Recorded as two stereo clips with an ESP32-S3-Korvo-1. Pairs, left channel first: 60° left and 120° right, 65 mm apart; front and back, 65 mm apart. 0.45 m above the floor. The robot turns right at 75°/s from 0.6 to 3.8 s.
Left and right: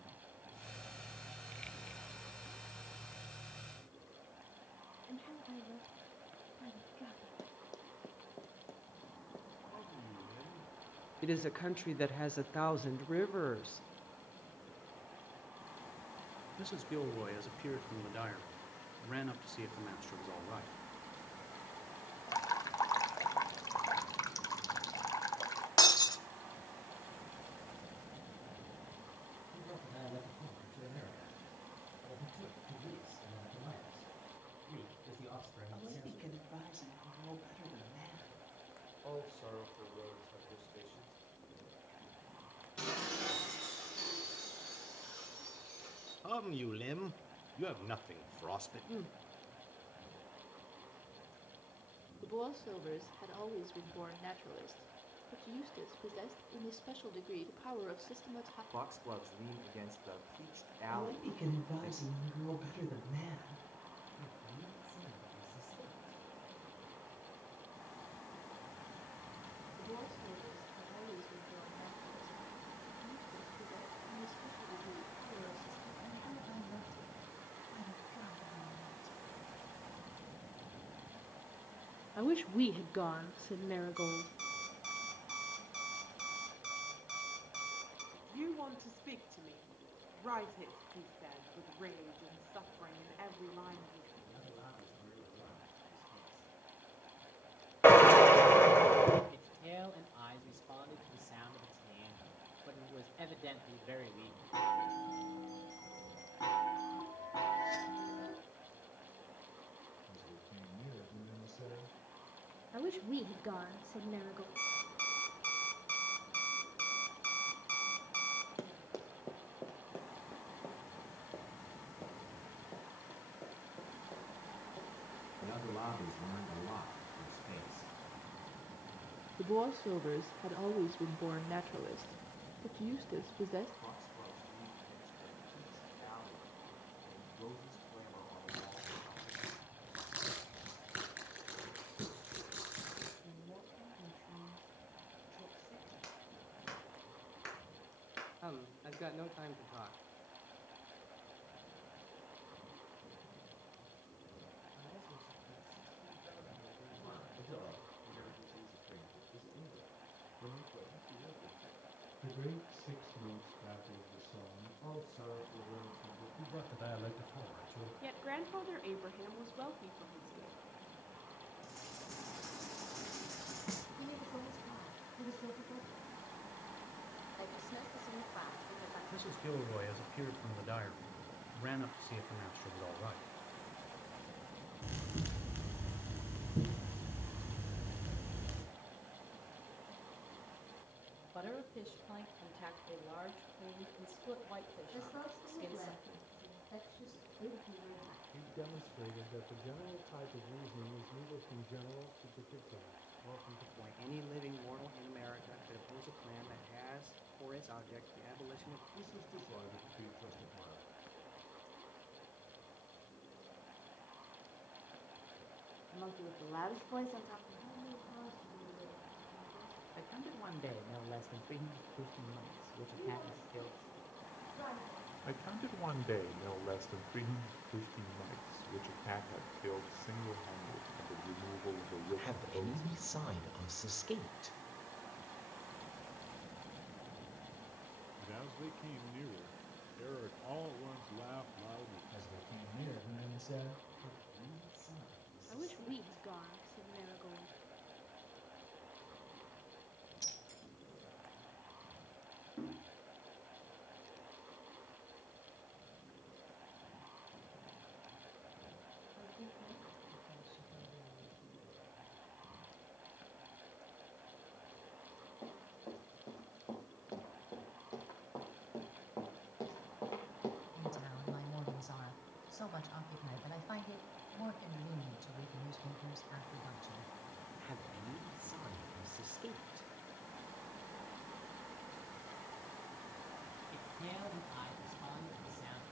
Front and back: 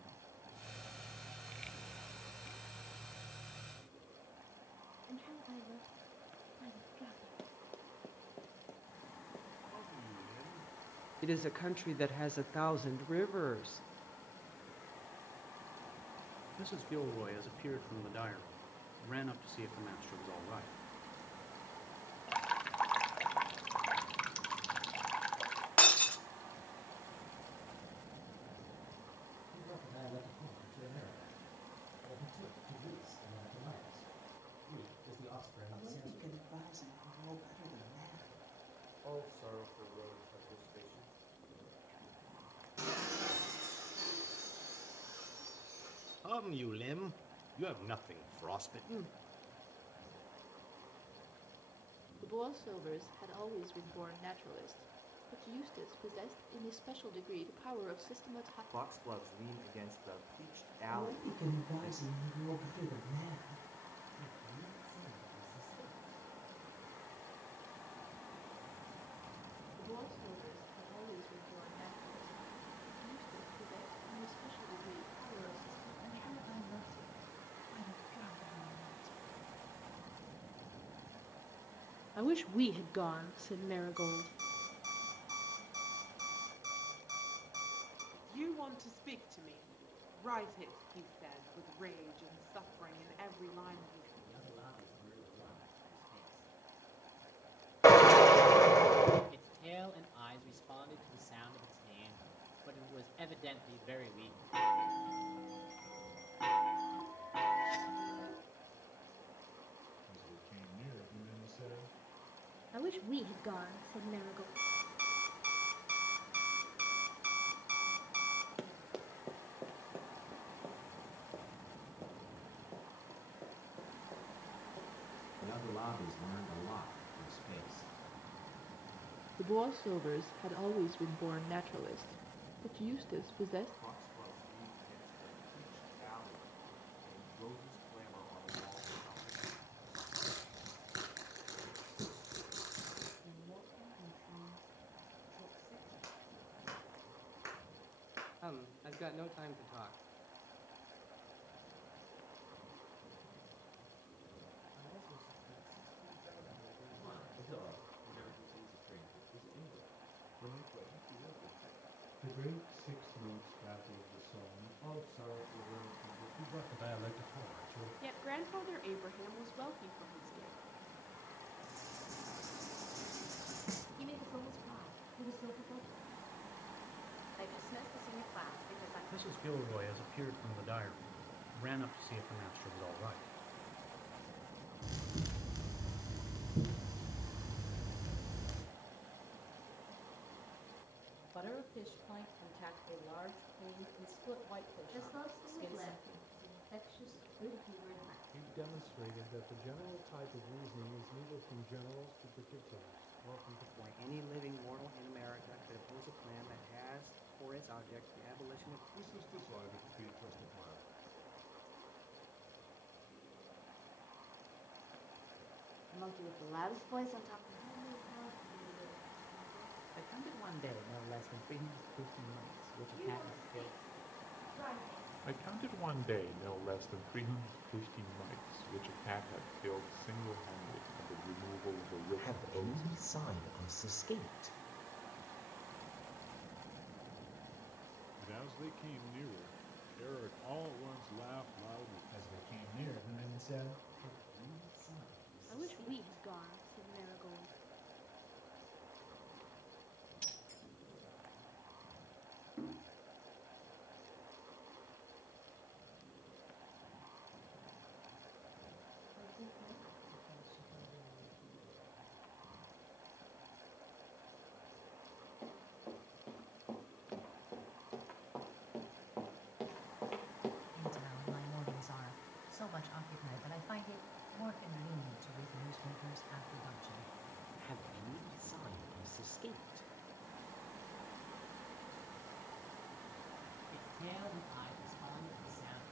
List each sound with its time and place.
5.1 s a woman speaking: 120° left, 0.8 m
7.4 s running footsteps: 80° left, 1.2 m; by 9.5 s straight ahead, 2 m
9.7 s a man speaking: 50° left, 5 m
11.2 s a woman speaking: 30° left, 0.7 m
16.6 s a man speaking: 10° right, 1.3 m
22.3 s dripping: 75° left, 0.9 m
25.8 s breaking glass: 70° left, 0.8 m
29.5 s a man speaking: 170° left, 8.5 m
35.7 s a woman speaking: 170° left, 3 m
39.0 s a man speaking: 140° left, 2.5 m
42.8 s dishes clattering: 135° left, 8.5 m
46.2 s a man speaking: 120° left, 0.9 m
52.2 s a woman speaking: 120° left, 1.3 m
58.7 s a man speaking: 145° right, 1.3 m
60.9 s a woman speaking: 160° left, 10 m
64.1 s a man speaking: 125° left, 8.5 m
69.8 s a woman speaking: 75° left, 4 m
76.0 s a woman speaking: 35° left, 3.5 m
82.2 s a woman speaking: 65° left, 0.8 m
84.0 s an alarm clock: 165° left, 3.5 m
88.1 s a woman speaking: 95° right, 1.3 m
94.2 s a man speaking: 115° left, 8.5 m
97.8 s a drill: 10° left, 1.8 m
99.3 s a man speaking: 75° right, 1.2 m
104.5 s a chime: 85° left, 5 m
110.1 s a man speaking: 85° left, 6.5 m
112.7 s a woman speaking: 140° right, 1.1 m
114.5 s an alarm clock: 120° left, 1.2 m
118.6 s running footsteps: 90° left, 1.4 m; by 126.2 s 135° left, 9.5 m
125.4 s a man speaking: 15° left, 3.5 m
129.4 s a woman speaking: 130° right, 0.8 m
133.8 s a man speaking: 55° left, 4.5 m
138.5 s tearing paper: 175° left, 8 m
143.2 s a woman speaking: 135° left, 9.5 m
146.0 s a clap: 140° left, 6.5 m
148.4 s a man speaking: 140° right, 1.1 m
154.7 s a man speaking: 125° left, 8.5 m
157.0 s a man speaking: 50° left, 4 m
162.2 s a man speaking: 115° left, 8.5 m
164.8 s a man speaking: 70° left, 5.5 m
166.4 s a man speaking: 115° left, 2.5 m
168.0 s a woman speaking: 70° right, 1.5 m
171.6 s writing: 145° left, 5.5 m
174.0 s a woman speaking: 95° left, 6.5 m
177.4 s a woman speaking: 50° left, 2.0 m
179.1 s a man speaking: 120° left, 1.8 m
184.8 s a thud: straight behind, 4.5 m
191.3 s a woman speaking: 15° right, 2 m
194.9 s a woman speaking: 100° left, 4 m
198.3 s a man speaking: 90° left, 1.3 m
203.8 s a man speaking: 165° right, 1.0 m
208.9 s a man speaking: 100° left, 3.5 m
215.9 s a woman speaking: 75° left, 1.4 m
217.5 s a woman speaking: 45° left, 6 m
219.9 s a man speaking: 30° left, 1.4 m
222.8 s a woman speaking: 90° left, 3.5 m
225.2 s a man speaking: 45° left, 1.3 m
232.2 s a man speaking: 30° right, 1.5 m
238.2 s a man speaking: 115° right, 0.7 m
242.1 s a man speaking: 50° left, 6 m
243.9 s a man speaking: 110° left, 8 m
245.5 s a woman speaking: 15° left, 0.9 m
250.2 s breaking glass: 75° left, 6.5 m
252.6 s knocking: 115° left, 8.5 m
259.2 s a woman speaking: 140° left, 9.5 m
265.4 s running footsteps: 80° left, 7 m; by 271.8 s 100° left, 3 m
270.8 s a woman speaking: 45° left, 2.5 m
277.6 s a man speaking: 60° right, 1.4 m
283.7 s a man speaking: 135° left, 5 m